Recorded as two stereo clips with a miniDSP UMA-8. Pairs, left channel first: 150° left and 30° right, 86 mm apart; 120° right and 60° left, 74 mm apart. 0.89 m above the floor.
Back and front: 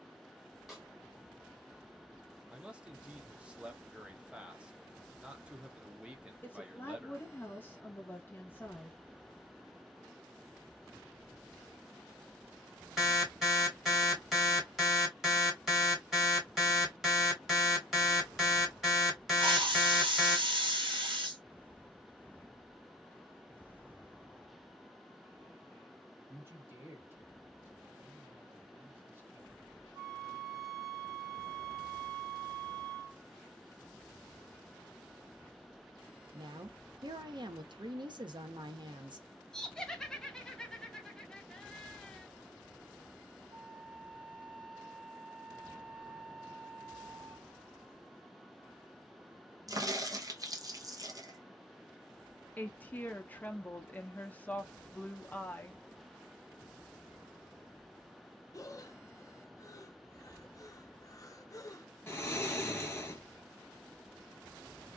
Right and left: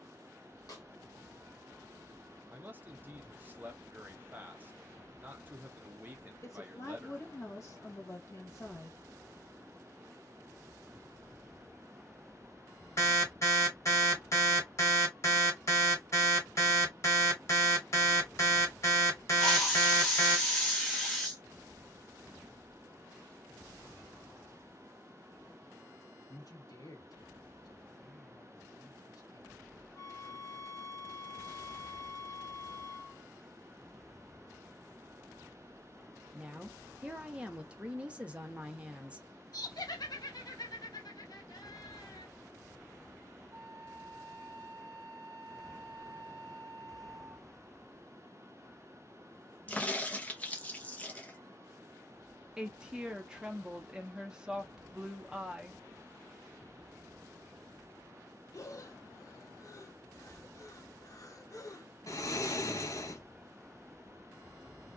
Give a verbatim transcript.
I must indeed have slept very fast, not to have been awakened It's a by your flat letter. wooden house on the left-hand side. Don't you dare take me to any more dangerous territory. Now, here I am with three nieces on my hands. A tear trembled in her soft blue eye.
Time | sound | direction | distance
0.7 | a snare drum | 115° right | 1.2 m
2.5 | a man speaking | 35° left | 0.7 m
6.4 | a woman speaking | 150° right | 0.9 m
13.0 | an alarm | 115° right | 1.6 m
19.4 | a hiss | 40° right | 0.9 m
26.3 | a man speaking | 90° right | 1.1 m
29.9 | a flute | 75° right | 0.9 m
36.3 | a woman speaking | 10° right | 0.6 m
39.5 | laughter | 125° right | 0.7 m
43.5 | a flute | 10° right | 1.4 m
49.7 | a crack | 55° right | 0.6 m
52.6 | a woman speaking | 120° left | 0.6 m
58.5 | breathing | 160° right | 0.5 m
62.1 | snoring | 150° right | 0.9 m